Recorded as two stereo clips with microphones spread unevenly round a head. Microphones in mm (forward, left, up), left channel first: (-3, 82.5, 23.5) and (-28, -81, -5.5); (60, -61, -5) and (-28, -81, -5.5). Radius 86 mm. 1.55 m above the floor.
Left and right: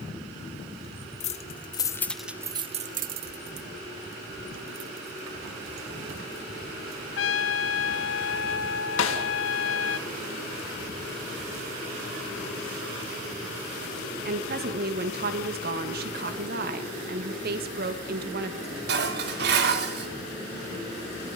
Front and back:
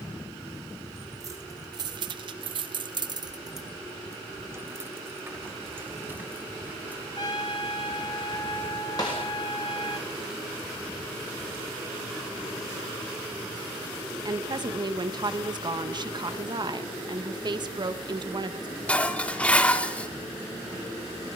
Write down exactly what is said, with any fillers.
And presently, when Toddy was gone, she caught his eye, and her face broke into one of his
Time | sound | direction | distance
1.2 | keys jangling | 125° left | 1.3 m
7.2 | a trumpet | 80° left | 1.0 m
9.0 | a snare drum | 80° left | 3 m
14.2 | a woman speaking | 130° right | 2 m
18.9 | dishes clattering | 65° right | 2.5 m